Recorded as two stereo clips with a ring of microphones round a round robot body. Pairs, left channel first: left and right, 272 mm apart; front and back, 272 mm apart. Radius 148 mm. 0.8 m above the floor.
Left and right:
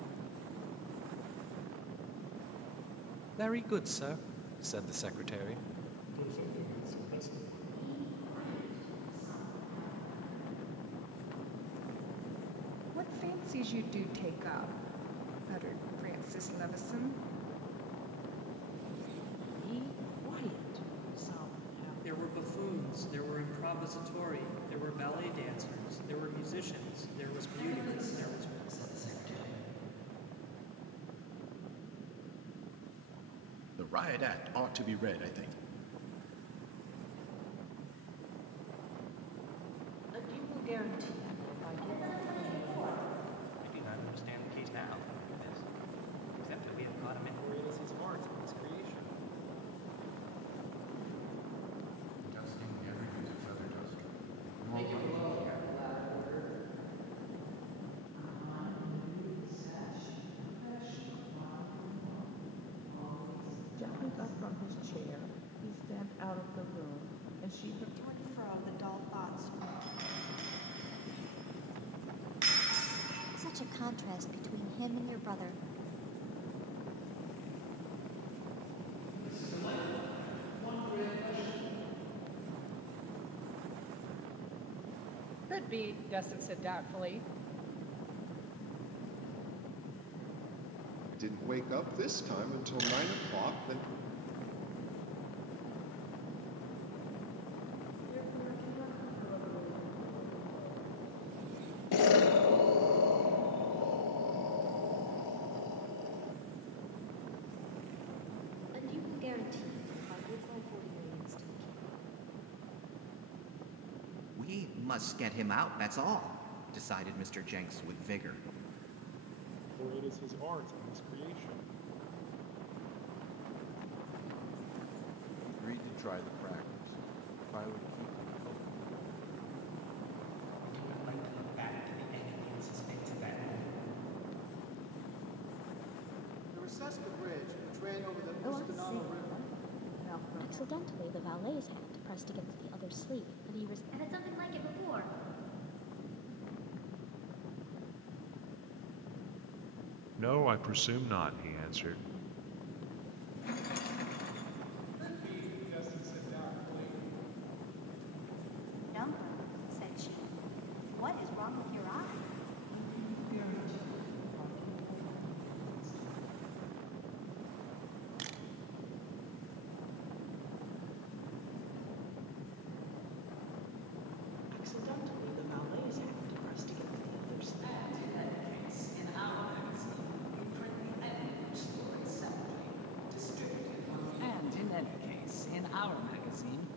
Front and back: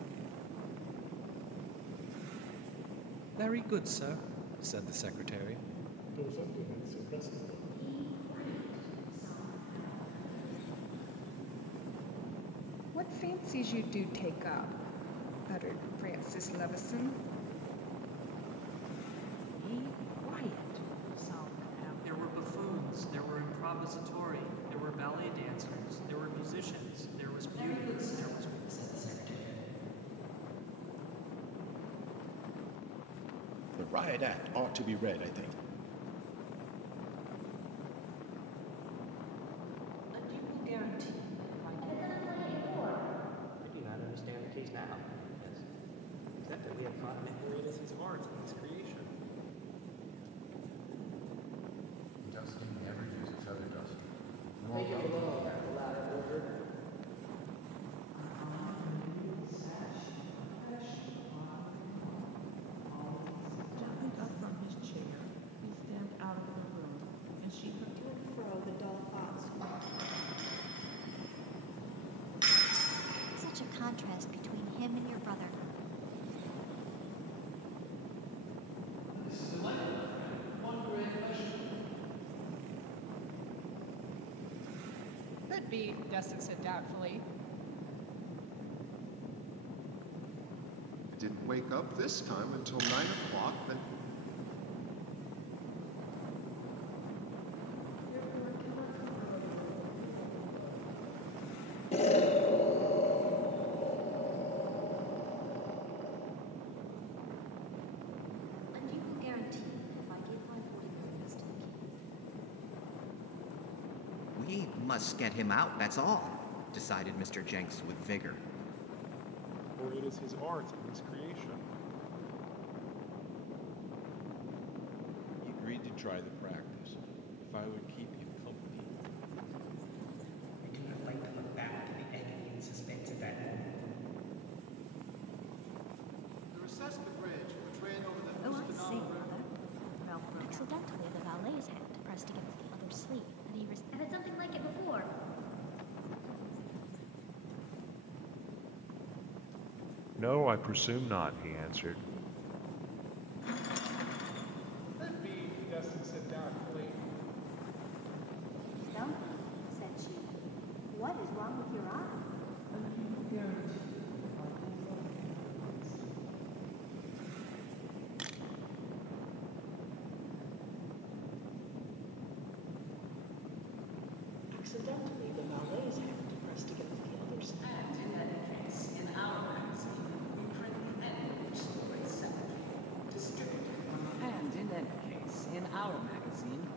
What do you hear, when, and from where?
3.4 s a man speaking: straight behind, 0.6 m
6.2 s a man speaking: 70° left, 3 m
7.7 s a woman speaking: 45° right, 4.5 m
12.9 s a woman speaking: 45° right, 1.0 m
19.6 s a woman speaking: 75° left, 0.9 m
22.0 s a man speaking: 145° left, 2 m
27.6 s a man speaking: 35° left, 7 m
33.8 s a man speaking: 120° right, 1.0 m
40.1 s a woman speaking: 175° right, 4 m
41.8 s a woman speaking: 75° right, 5.5 m
43.6 s a man speaking: 105° left, 1.8 m
47.4 s a man speaking: 135° right, 2 m
52.2 s a man speaking: 75° right, 5 m
54.7 s a woman speaking: 80° right, 3 m
58.1 s a woman speaking: 30° right, 6 m
63.8 s a woman speaking: 165° left, 1.0 m
68.0 s a woman speaking: 65° left, 2 m
69.6 s a doorbell: 105° right, 9 m
73.4 s a woman speaking: 165° right, 1.1 m
79.2 s a man speaking: 25° left, 4.5 m
85.5 s a woman speaking: 175° right, 0.9 m
91.1 s a man speaking: 150° right, 1.3 m
92.8 s a camera shutter: 155° right, 5.5 m
98.1 s a man speaking: 40° left, 1.7 m
101.9 s an explosion: 70° left, 0.5 m
108.7 s a woman speaking: 155° right, 2.5 m
114.4 s a man speaking: 40° right, 0.8 m
119.8 s a man speaking: 85° right, 0.7 m
125.4 s a man speaking: 20° left, 0.6 m
130.6 s a man speaking: 55° right, 4.5 m
136.5 s a man speaking: 165° right, 2.5 m
138.4 s a woman speaking: 15° left, 1.2 m
140.4 s a woman speaking: 165° left, 0.8 m
143.9 s a woman speaking: 40° right, 2.5 m
150.2 s a man speaking: 100° right, 0.6 m
153.4 s a rattle: 40° left, 0.9 m
155.0 s a woman speaking: 90° right, 3 m
158.9 s a woman speaking: 80° left, 1.6 m
162.7 s a woman speaking: 80° left, 3 m
168.2 s a camera shutter: 95° right, 0.8 m
174.5 s a woman speaking: 120° right, 3.5 m
177.6 s a man speaking: 40° right, 5 m
184.2 s a man speaking: 90° left, 0.6 m